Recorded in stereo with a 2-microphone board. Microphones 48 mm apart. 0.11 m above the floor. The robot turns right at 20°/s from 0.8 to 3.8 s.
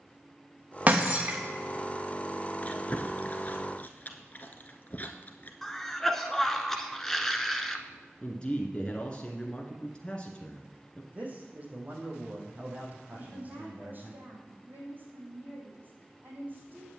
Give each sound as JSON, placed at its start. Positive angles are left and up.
{"t": 0.9, "sound": "breaking glass", "side_deg": -30, "distance_m": 2.5}
{"t": 2.6, "sound": "chewing", "side_deg": 35, "distance_m": 1.2}
{"t": 5.6, "sound": "a cough", "side_deg": 5, "distance_m": 1.2}
{"t": 8.2, "sound": "a man speaking", "side_deg": 20, "distance_m": 1.4}
{"t": 11.1, "sound": "a man speaking", "side_deg": -35, "distance_m": 4.0}
{"t": 13.2, "sound": "a woman speaking", "side_deg": -40, "distance_m": 4.0}